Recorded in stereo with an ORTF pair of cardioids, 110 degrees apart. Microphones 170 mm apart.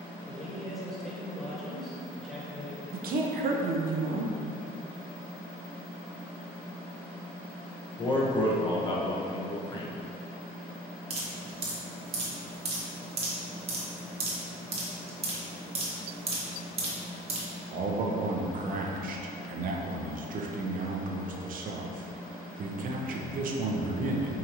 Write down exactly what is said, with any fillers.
It can't hurt you, you know. Warren protocol about one will cream. All but one crashed, and that one is drifting down towards the south. We captured this one in the beginning.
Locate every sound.
0.3 s a man speaking: straight ahead, 1.3 m
2.9 s a woman speaking: 60° right, 0.6 m
8.0 s a man speaking: 30° left, 0.8 m
11.1 s dripping: 40° right, 1.1 m
17.7 s a man speaking: 55° right, 0.6 m